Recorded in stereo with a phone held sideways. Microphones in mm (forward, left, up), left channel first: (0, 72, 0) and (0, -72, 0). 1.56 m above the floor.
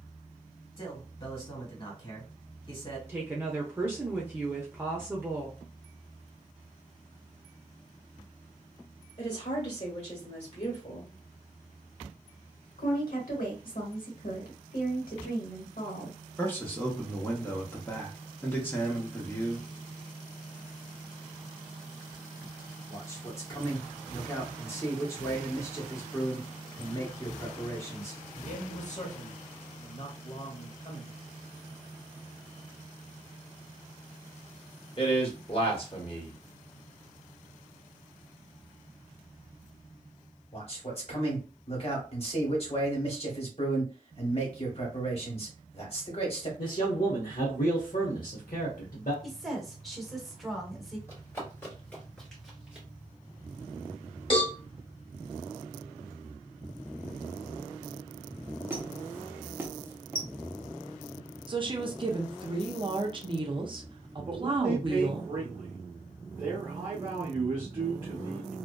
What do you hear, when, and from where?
0.8 s a man speaking: 35° left (ahead or behind), 1.4 m
3.1 s a woman speaking: 15° right (ahead or behind), 0.6 m
9.2 s a woman speaking: 45° left (ahead or behind), 1.2 m
12.8 s a woman speaking: 75° left (ahead or behind), 1.0 m
16.4 s a man speaking: 15° left (ahead or behind), 0.6 m
22.9 s a man speaking: 20° left (ahead or behind), 1.0 m
28.4 s a man speaking: 55° left (ahead or behind), 0.8 m
35.0 s a man speaking: 40° left (ahead or behind), 1.0 m
40.5 s a man speaking: 45° left (ahead or behind), 1.1 m
46.6 s a man speaking: 80° left, 0.8 m
49.2 s a woman speaking: centre (ahead or behind), 0.9 m
51.1 s running footsteps: 25° left (ahead or behind), 1.9 m; by 52.9 s 10° right (ahead or behind), 1.5 m
54.3 s a cowbell: 35° left (ahead or behind), 0.9 m
58.7 s a squeak: 15° right (ahead or behind), 0.6 m
61.5 s a woman speaking: 35° right (ahead or behind), 0.6 m
64.3 s a man speaking: 30° right (ahead or behind), 0.6 m